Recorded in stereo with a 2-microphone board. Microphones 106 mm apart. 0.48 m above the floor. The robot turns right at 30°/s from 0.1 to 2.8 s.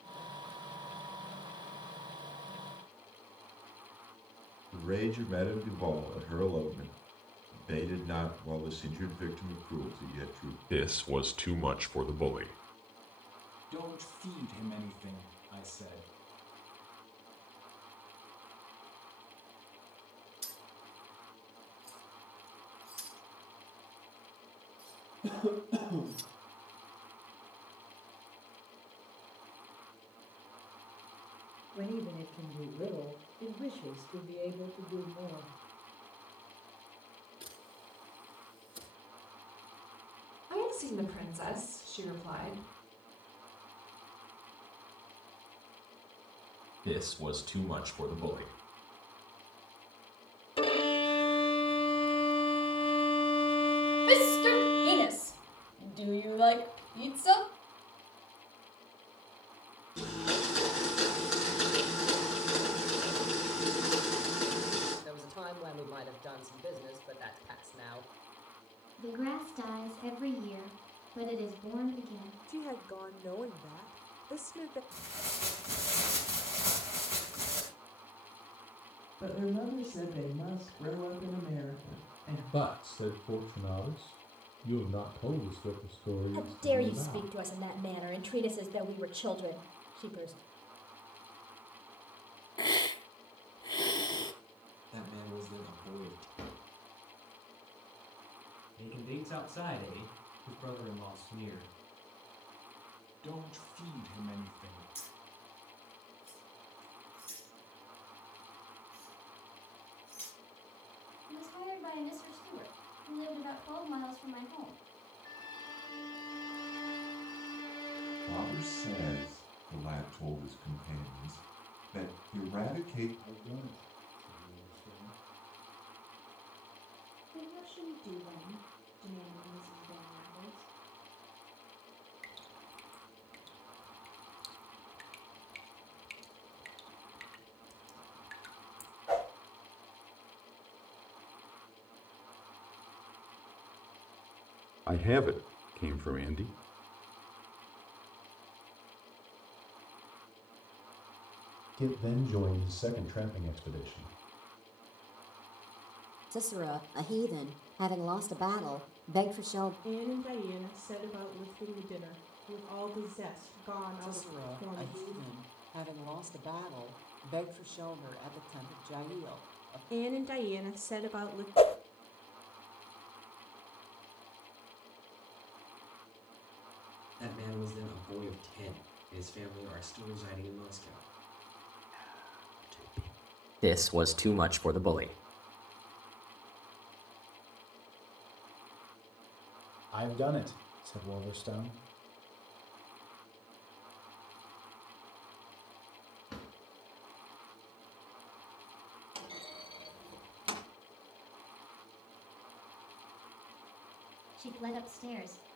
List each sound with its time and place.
4.7 s a man speaking: 5° right (ahead or behind), 3.5 m
10.7 s a man speaking: 15° right (ahead or behind), 1.3 m
13.7 s a man speaking: 25° right (ahead or behind), 5 m
20.4 s keys jangling: 75° right (ahead or behind), 1.5 m
25.2 s a cough: 60° right (ahead or behind), 4.5 m
31.7 s a man speaking: 5° left (ahead or behind), 8 m
37.4 s a camera shutter: 55° right (ahead or behind), 5.5 m
40.5 s a woman speaking: 25° right (ahead or behind), 6.5 m
46.9 s a man speaking: 40° right (ahead or behind), 2.5 m
50.6 s a violin: 60° left (ahead or behind), 0.6 m
54.1 s a shout: 40° left (ahead or behind), 2 m
60.0 s a blender: 5° right (ahead or behind), 6.5 m
65.0 s a man speaking: 45° right (ahead or behind), 2.5 m
69.0 s a woman speaking: 10° right (ahead or behind), 5.5 m
72.5 s a woman speaking: 25° left (ahead or behind), 0.9 m
74.9 s tearing paper: 30° right (ahead or behind), 4.5 m
79.2 s a woman speaking: 15° left (ahead or behind), 3.5 m
82.5 s a man speaking: 55° left (ahead or behind), 1.8 m
86.3 s a woman speaking: 55° right (ahead or behind), 2 m
92.6 s a hiss: 40° left (ahead or behind), 1.1 m
94.9 s a man speaking: 65° right (ahead or behind), 2.5 m
96.4 s a drawer: 15° left (ahead or behind), 4.5 m
98.8 s a man speaking: 25° left (ahead or behind), 5.5 m
103.2 s a man speaking: 10° right (ahead or behind), 3.5 m
105.0 s keys jangling: 20° left (ahead or behind), 7.5 m
111.3 s a woman speaking: 30° left (ahead or behind), 5 m
115.2 s a violin: 40° left (ahead or behind), 1.2 m
118.3 s a man speaking: 25° left (ahead or behind), 8 m
123.2 s a man speaking: 35° left (ahead or behind), 8 m
127.3 s a woman speaking: centre (ahead or behind), 7 m
132.2 s dripping: centre (ahead or behind), 2.0 m
139.1 s a whoosh: centre (ahead or behind), 9 m
144.9 s a man speaking: 20° right (ahead or behind), 1.0 m
151.8 s a man speaking: 40° left (ahead or behind), 1.6 m
156.3 s a woman speaking: 40° right (ahead or behind), 1.2 m
159.8 s a woman speaking: 25° right (ahead or behind), 1.7 m
164.0 s a woman speaking: 50° right (ahead or behind), 1.7 m
169.9 s a woman speaking: 25° right (ahead or behind), 1.3 m
171.6 s a whoosh: 65° left (ahead or behind), 0.5 m
177.2 s a man speaking: 5° right (ahead or behind), 8 m
181.9 s whispering: 10° right (ahead or behind), 1.0 m
183.6 s a man speaking: 35° right (ahead or behind), 0.8 m
189.9 s a man speaking: 50° right (ahead or behind), 2.0 m
196.3 s a drawer: centre (ahead or behind), 3 m
199.2 s a clunk: 60° right (ahead or behind), 1.8 m
204.4 s a woman speaking: 10° right (ahead or behind), 3.5 m